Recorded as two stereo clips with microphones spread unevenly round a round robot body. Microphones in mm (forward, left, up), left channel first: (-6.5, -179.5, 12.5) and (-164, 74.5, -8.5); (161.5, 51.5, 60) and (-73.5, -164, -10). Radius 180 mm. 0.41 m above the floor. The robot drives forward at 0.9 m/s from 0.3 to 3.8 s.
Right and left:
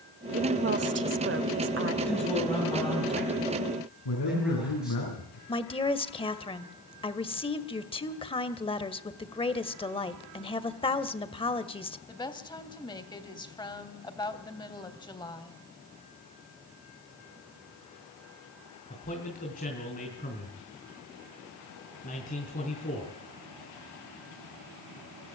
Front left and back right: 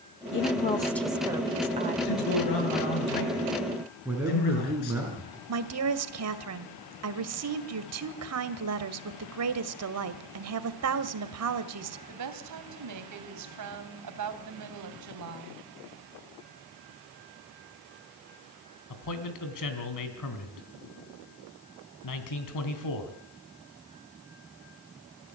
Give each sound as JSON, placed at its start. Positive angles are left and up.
{"t": 0.3, "sound": "a woman speaking", "azimuth_deg": 85, "distance_m": 0.9}
{"t": 2.0, "sound": "a man speaking", "azimuth_deg": 30, "distance_m": 8.0}
{"t": 4.0, "sound": "a man speaking", "azimuth_deg": -55, "distance_m": 6.0}
{"t": 5.5, "sound": "a woman speaking", "azimuth_deg": -130, "distance_m": 1.7}
{"t": 12.1, "sound": "a woman speaking", "azimuth_deg": -135, "distance_m": 2.5}
{"t": 18.9, "sound": "a man speaking", "azimuth_deg": 10, "distance_m": 3.5}